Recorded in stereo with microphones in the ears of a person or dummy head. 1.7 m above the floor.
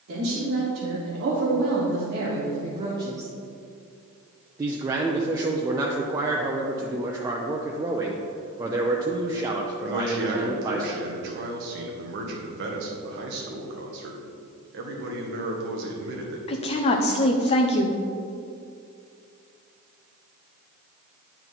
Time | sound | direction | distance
0.1 | a woman speaking | 70° right (ahead or behind) | 2.5 m
4.6 | a man speaking | 25° right (ahead or behind) | 0.6 m
9.8 | a man speaking | 60° right (ahead or behind) | 1.2 m
16.5 | a woman speaking | 40° left (ahead or behind) | 0.6 m